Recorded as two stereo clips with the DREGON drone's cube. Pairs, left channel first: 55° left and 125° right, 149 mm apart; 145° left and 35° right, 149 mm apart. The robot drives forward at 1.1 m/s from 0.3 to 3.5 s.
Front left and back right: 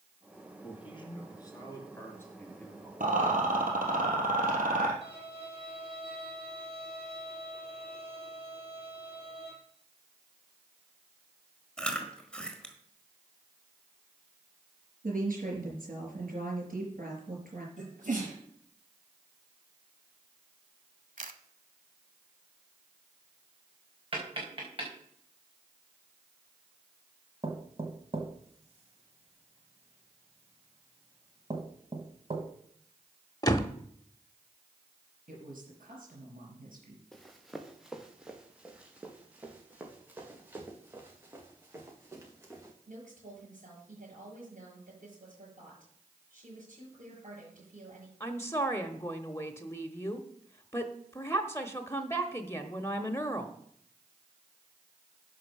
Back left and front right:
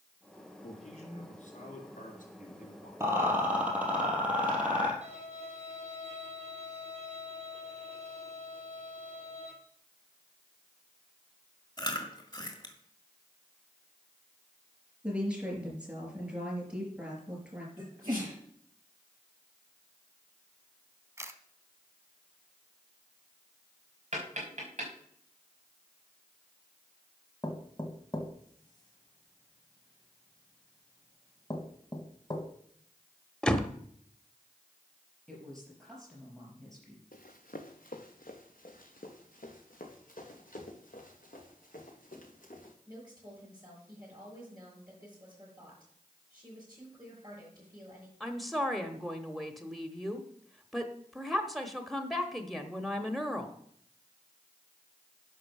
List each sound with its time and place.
0.6 s a man speaking: 105° left, 3.5 m; by 2.9 s 135° left, 4.5 m
3.0 s a rattle: 105° right, 3.5 m; by 4.9 s 115° right, 3.5 m
5.0 s a violin: 75° right, 5.5 m
11.8 s chewing: 135° left, 1.5 m
15.0 s a woman speaking: 115° right, 5 m
17.8 s a sneeze: 105° right, 6.5 m
21.2 s a camera shutter: 105° right, 0.9 m
24.1 s tapping: 75° right, 5 m
27.4 s knocking: 160° right, 1.4 m
33.4 s a door slam: 70° left, 0.8 m
35.3 s a woman speaking: 130° right, 5 m
37.1 s running footsteps: 145° left, 1.7 m; by 42.7 s 165° left, 4.5 m
42.9 s a woman speaking: 100° right, 6.5 m
48.2 s a woman speaking: 55° left, 0.9 m